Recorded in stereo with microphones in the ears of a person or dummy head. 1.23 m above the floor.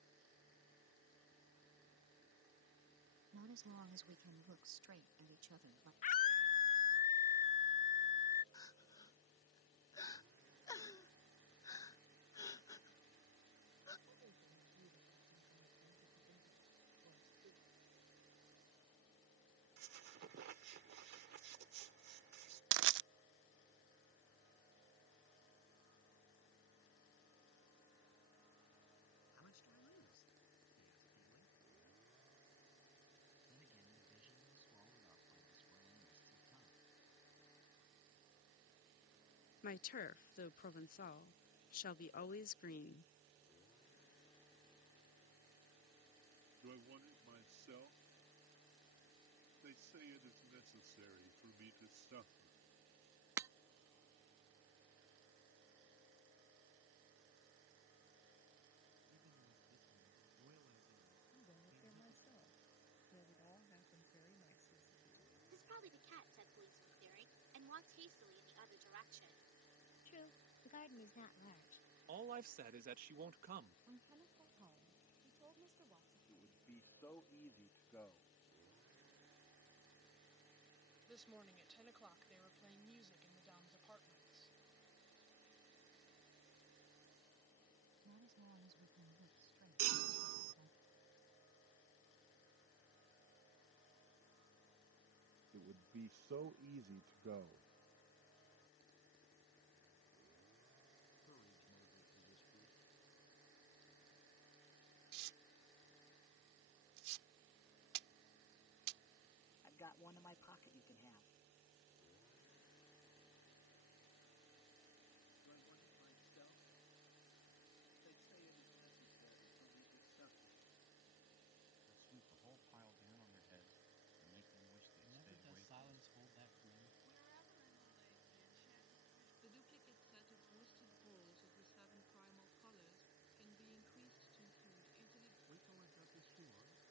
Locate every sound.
3.3 s a woman speaking: 80° right
6.0 s a scream: 45° left (ahead or behind)
8.5 s crying: 25° left (ahead or behind)
14.1 s a woman speaking: 80° right
19.8 s a squeak: 60° right (ahead or behind)
22.7 s crushing: 65° right (ahead or behind)
29.3 s a man speaking: 85° left
33.5 s a man speaking: 5° right (ahead or behind)
39.6 s a woman speaking: 50° left (ahead or behind)
46.6 s a man speaking: 55° right (ahead or behind)
53.4 s breaking glass: 20° right (ahead or behind)
59.1 s a man speaking: 65° right (ahead or behind)
61.3 s a woman speaking: 15° left (ahead or behind)
65.5 s a woman speaking: 75° right (ahead or behind)
70.0 s a woman speaking: 40° left (ahead or behind)
72.1 s a man speaking: 45° right (ahead or behind)
73.9 s a woman speaking: 15° right (ahead or behind)
76.3 s a man speaking: 10° left (ahead or behind)
81.1 s a woman speaking: centre (ahead or behind)
88.0 s a woman speaking: 65° right (ahead or behind)
89.8 s a chime: 55° right (ahead or behind)
95.5 s a man speaking: 55° right (ahead or behind)
101.2 s a man speaking: 35° left (ahead or behind)
105.1 s tearing paper: 60° right (ahead or behind)
109.6 s a man speaking: 20° left (ahead or behind)
115.4 s a man speaking: 75° left (ahead or behind)
121.9 s a man speaking: 15° right (ahead or behind)
125.0 s a man speaking: 40° right (ahead or behind)
127.0 s a woman speaking: 65° right (ahead or behind)
129.4 s a woman speaking: 5° left (ahead or behind)
135.5 s a man speaking: 30° right (ahead or behind)